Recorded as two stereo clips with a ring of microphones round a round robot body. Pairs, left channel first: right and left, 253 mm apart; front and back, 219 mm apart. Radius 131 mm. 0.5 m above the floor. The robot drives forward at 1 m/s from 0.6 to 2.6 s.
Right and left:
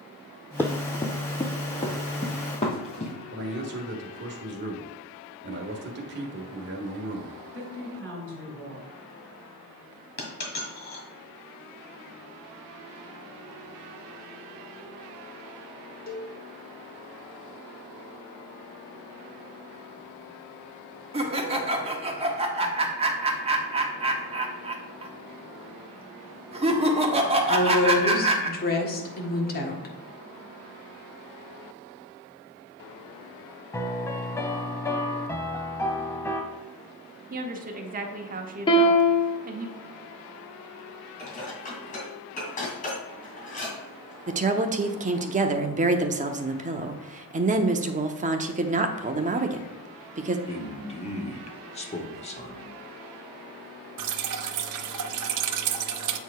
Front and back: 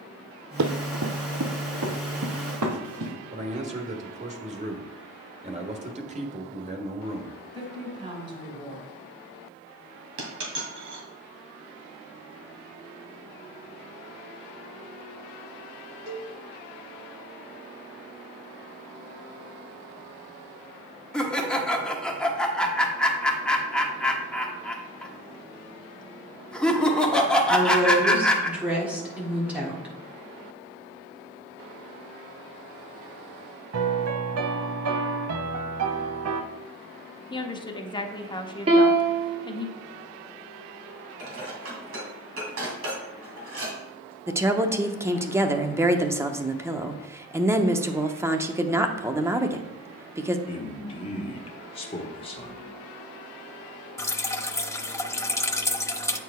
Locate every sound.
0.6 s running footsteps: 170° right, 1.0 m; by 3.1 s 155° right, 3 m
3.3 s a man speaking: 130° left, 1.5 m
7.5 s a woman speaking: 125° left, 2.5 m
10.2 s a dropped coin: 140° right, 1.8 m
16.1 s a cowbell: 135° right, 1.5 m
21.1 s laughter: 80° left, 1.2 m
27.5 s a woman speaking: 100° right, 1.5 m
33.7 s a piano: 170° right, 0.7 m
37.3 s a woman speaking: 60° left, 1.0 m
38.7 s a piano: 145° right, 1.3 m
41.2 s dishes clattering: 150° right, 2.5 m
44.3 s a woman speaking: 115° left, 0.8 m
50.5 s a man speaking: 45° right, 1.2 m
54.0 s dripping: 80° left, 0.6 m